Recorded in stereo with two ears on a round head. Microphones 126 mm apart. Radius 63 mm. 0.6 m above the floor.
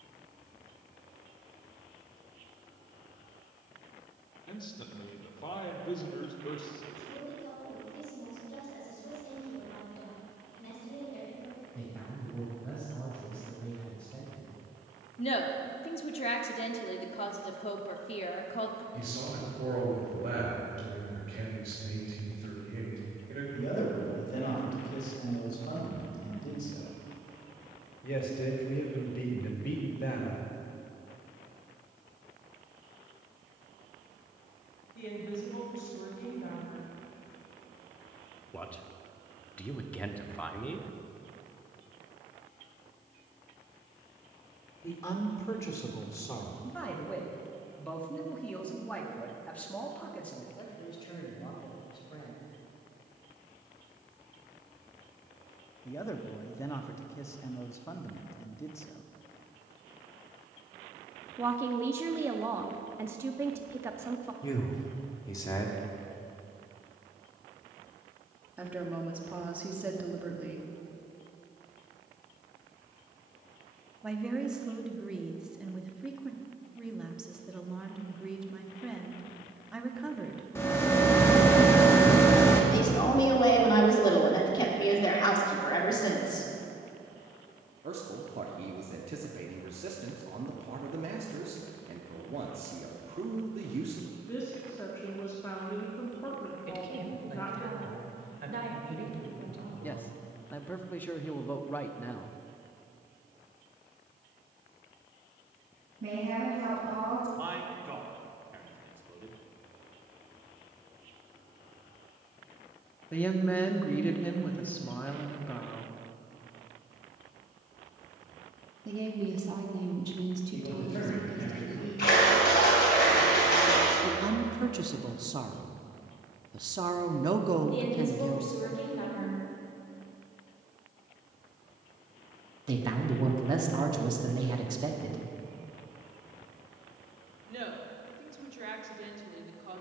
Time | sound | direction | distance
4.5 | a man speaking | 35° left (ahead or behind) | 1.2 m
6.9 | a woman speaking | 65° left (ahead or behind) | 3 m
11.7 | a man speaking | 5° left (ahead or behind) | 3 m
15.2 | a woman speaking | 45° left (ahead or behind) | 1.0 m
18.9 | a man speaking | 65° right (ahead or behind) | 2.5 m
23.5 | a man speaking | 55° left (ahead or behind) | 2.5 m
28.0 | a man speaking | 70° left (ahead or behind) | 1.5 m
35.0 | a woman speaking | 70° left (ahead or behind) | 3 m
38.5 | a man speaking | 10° left (ahead or behind) | 0.8 m
44.8 | a woman speaking | 25° left (ahead or behind) | 1.5 m
46.6 | a man speaking | 10° left (ahead or behind) | 1.2 m
50.6 | a man speaking | 35° left (ahead or behind) | 2.5 m
55.9 | a man speaking | 20° left (ahead or behind) | 0.7 m
61.4 | a woman speaking | 20° right (ahead or behind) | 0.6 m
64.4 | a man speaking | 25° left (ahead or behind) | 1.4 m
68.6 | a woman speaking | 10° right (ahead or behind) | 1.3 m
74.0 | a woman speaking | 5° right (ahead or behind) | 0.9 m
80.5 | a rattle | 20° left (ahead or behind) | 1.1 m
82.7 | a man speaking | 30° left (ahead or behind) | 1.5 m
87.8 | a man speaking | 50° right (ahead or behind) | 0.9 m
94.3 | a woman speaking | 20° left (ahead or behind) | 1.1 m
96.7 | a woman speaking | 70° right (ahead or behind) | 2 m
99.8 | a man speaking | 15° left (ahead or behind) | 0.6 m
106.0 | a woman speaking | 50° right (ahead or behind) | 4.5 m
107.4 | a man speaking | 15° right (ahead or behind) | 1.5 m
113.1 | a woman speaking | 10° left (ahead or behind) | 0.9 m
118.8 | a woman speaking | 30° right (ahead or behind) | 1.0 m
120.5 | a man speaking | 60° left (ahead or behind) | 2.5 m
122.0 | a splash | 80° left | 3 m
124.0 | a woman speaking | 30° right (ahead or behind) | 0.7 m
127.7 | a woman speaking | 45° left (ahead or behind) | 2 m
132.7 | a man speaking | 35° right (ahead or behind) | 1.2 m
137.5 | a woman speaking | 55° right (ahead or behind) | 1.5 m